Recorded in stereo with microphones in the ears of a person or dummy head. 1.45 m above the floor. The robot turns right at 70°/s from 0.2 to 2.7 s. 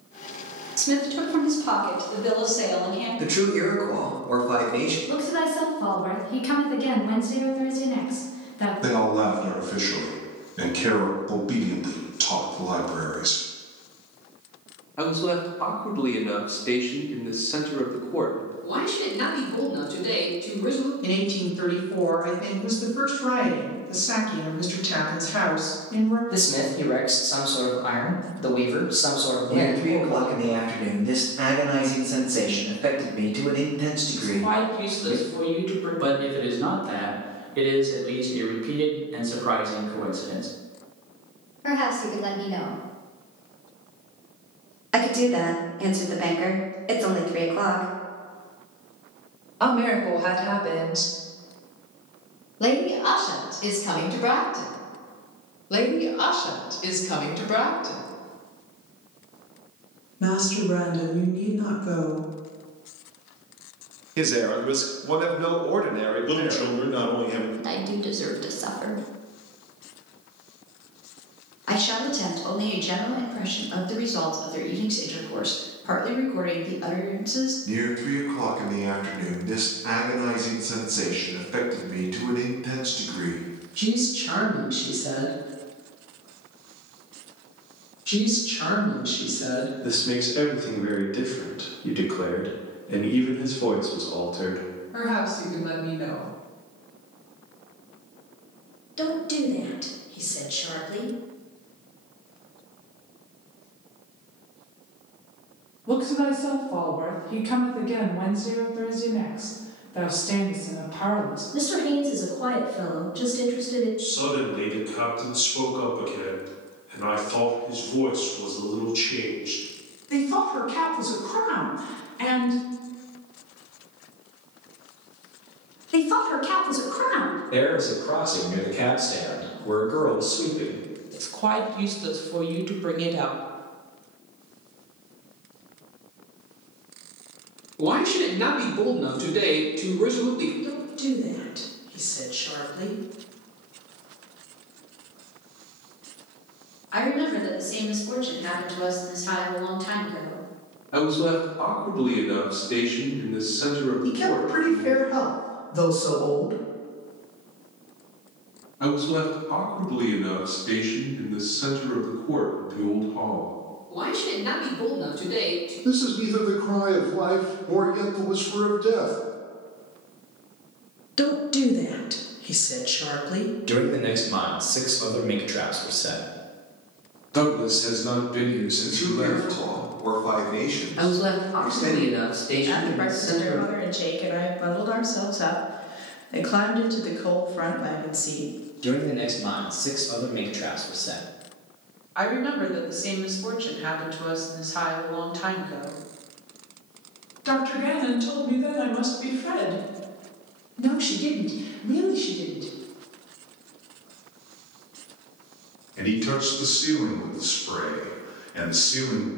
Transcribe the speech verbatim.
Smith took from his pocket the bill of sale and handed... The true Iroquois, or Five Nations. Look to thyself, Falworth. He cometh again Wednesday or Thursday next. That... They all laughed artificially, and Carol obediently taught the libraries. I was left awkwardly enough stationed in the center of the court. Why should it not be cold enough today to resolute... In eighteen thirty-four, I think, was the first rioting, the sacking of Mister Tappan's house in... The smith erects some sort of iron, the weaver some sort of... Near yeah, three o'clock in the afternoon, this agonizing sensation affected me to an intense degree. It's quite useless for you to... But if it is not that, it is at least a repeated and surprising coincidence. Perhaps you could let me know. I could do that, answered the banker. It's only three o'clock. A miracle had happened. Lady Ushant is coming to Bragton. Lady Ushant is coming to Bragton. Master Brandon, you need not go. His errand was one of no ordinary... Little children not only have... I do deserve to suffer. I shall attempt only a general impression of the result of their evening's intercourse, partly recording the utterances. Near three o'clock in the afternoon, this agonizing sensation affected me to an intense degree. She's charming, she said. She's charming, she said. This makes everything very different, you declared, and even his voice was altered. Perhaps you can let me know. Don't do that, he said sharply. Look to thyself, Falworth. He cometh again Wednesday or Thursday next. Thou standest in a powerless... Mister Haynes is a quiet fellow, just interested in... Suddenly the captain spoke up again, and I thought his voice was a little changed. They thought her cap was a crown, and... They thought her cap was a crown. There is a crossing near the cab stand, where a girl is sweeping. It's quite useless for you to bring it up. Why should it not be bold enough today to resolutely... Don't do that, he said sharply. I remember that the same misfortune happened to us in this time a long time ago. I was left awkwardly enough stationed in the center of the court. He kept pretty fair health, though so old. I was left awkwardly enough stationed in the center of the court of the old hall. Why should it not be bold enough today to... This is neither the cry of life, nor yet the whisper of death. Don't do that, he said sharply. During the next mile, six other mink traps were set. Douglas has not been here since you left. Or Five Nations. I was left awkwardly enough stationed... After breakfast, their mother and Jake and I bundled ourselves up and climbed into the cold front wagon seat. During the next mile, six other mink traps were set. I remember that the same misfortune happened to us in this hive a long time ago. Doctor Gannon told me that I must be fed. No, she didn't. Really, she didn't. And he touched the ceiling with the spray, and the ceiling...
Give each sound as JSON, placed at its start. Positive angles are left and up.
{"t": 0.8, "sound": "a woman speaking", "azimuth_deg": -80, "distance_m": 0.8}
{"t": 3.2, "sound": "a man speaking", "side_deg": -10, "distance_m": 0.7}
{"t": 5.1, "sound": "a woman speaking", "side_deg": 65, "distance_m": 0.9}
{"t": 8.8, "sound": "a man speaking", "side_deg": -15, "distance_m": 1.1}
{"t": 15.0, "sound": "a man speaking", "side_deg": 15, "distance_m": 0.5}
{"t": 18.6, "sound": "a man speaking", "side_deg": 80, "distance_m": 1.1}
{"t": 21.0, "sound": "a woman speaking", "side_deg": 55, "distance_m": 1.2}
{"t": 26.3, "sound": "a man speaking", "side_deg": 35, "distance_m": 0.6}
{"t": 29.5, "sound": "a man speaking", "side_deg": -65, "distance_m": 0.7}
{"t": 34.1, "sound": "a woman speaking", "side_deg": 45, "distance_m": 1.2}
{"t": 36.0, "sound": "a man speaking", "side_deg": -55, "distance_m": 0.9}
{"t": 41.6, "sound": "a woman speaking", "side_deg": 40, "distance_m": 1.0}
{"t": 44.9, "sound": "a woman speaking", "side_deg": -5, "distance_m": 0.7}
{"t": 49.6, "sound": "a woman speaking", "side_deg": 5, "distance_m": 0.9}
{"t": 52.6, "sound": "a woman speaking", "side_deg": 35, "distance_m": 0.7}
{"t": 55.7, "sound": "a woman speaking", "side_deg": 45, "distance_m": 0.7}
{"t": 60.2, "sound": "a woman speaking", "side_deg": 50, "distance_m": 1.1}
{"t": 64.2, "sound": "a man speaking", "side_deg": -80, "distance_m": 0.6}
{"t": 66.2, "sound": "a man speaking", "side_deg": 60, "distance_m": 0.6}
{"t": 67.6, "sound": "a woman speaking", "side_deg": -60, "distance_m": 0.5}
{"t": 71.7, "sound": "a woman speaking", "side_deg": 65, "distance_m": 0.8}
{"t": 77.7, "sound": "a man speaking", "side_deg": -65, "distance_m": 0.7}
{"t": 83.8, "sound": "a woman speaking", "side_deg": -45, "distance_m": 1.1}
{"t": 88.1, "sound": "a woman speaking", "side_deg": 60, "distance_m": 1.1}
{"t": 89.8, "sound": "a man speaking", "side_deg": 85, "distance_m": 0.9}
{"t": 94.9, "sound": "a woman speaking", "side_deg": 30, "distance_m": 0.8}
{"t": 99.0, "sound": "a woman speaking", "side_deg": 40, "distance_m": 0.9}
{"t": 105.9, "sound": "a woman speaking", "side_deg": 25, "distance_m": 1.3}
{"t": 111.5, "sound": "a woman speaking", "side_deg": 60, "distance_m": 1.4}
{"t": 114.0, "sound": "a man speaking", "side_deg": 80, "distance_m": 1.2}
{"t": 120.1, "sound": "a woman speaking", "side_deg": 70, "distance_m": 1.5}
{"t": 125.9, "sound": "a woman speaking", "side_deg": 80, "distance_m": 0.5}
{"t": 127.5, "sound": "a man speaking", "side_deg": 45, "distance_m": 1.4}
{"t": 131.1, "sound": "a woman speaking", "side_deg": -60, "distance_m": 0.6}
{"t": 137.8, "sound": "a man speaking", "side_deg": -15, "distance_m": 0.5}
{"t": 140.6, "sound": "a woman speaking", "side_deg": 80, "distance_m": 1.2}
{"t": 146.9, "sound": "a woman speaking", "side_deg": 80, "distance_m": 1.5}
{"t": 150.9, "sound": "a man speaking", "side_deg": 45, "distance_m": 1.1}
{"t": 154.0, "sound": "a woman speaking", "side_deg": 50, "distance_m": 0.8}
{"t": 158.8, "sound": "a man speaking", "side_deg": 60, "distance_m": 1.4}
{"t": 163.9, "sound": "a man speaking", "side_deg": 40, "distance_m": 1.0}
{"t": 165.8, "sound": "a man speaking", "side_deg": -20, "distance_m": 0.7}
{"t": 171.2, "sound": "a woman speaking", "side_deg": 50, "distance_m": 0.6}
{"t": 173.7, "sound": "a man speaking", "side_deg": -55, "distance_m": 0.6}
{"t": 177.3, "sound": "a man speaking", "side_deg": 20, "distance_m": 0.8}
{"t": 178.8, "sound": "a man speaking", "side_deg": 35, "distance_m": 0.9}
{"t": 181.0, "sound": "a man speaking", "side_deg": 75, "distance_m": 1.2}
{"t": 182.7, "sound": "a woman speaking", "side_deg": 55, "distance_m": 0.5}
{"t": 188.8, "sound": "a man speaking", "side_deg": 20, "distance_m": 0.9}
{"t": 192.2, "sound": "a woman speaking", "side_deg": -5, "distance_m": 1.0}
{"t": 197.4, "sound": "a woman speaking", "side_deg": 80, "distance_m": 1.2}
{"t": 200.8, "sound": "a woman speaking", "side_deg": 50, "distance_m": 1.1}
{"t": 206.0, "sound": "a man speaking", "side_deg": 70, "distance_m": 1.2}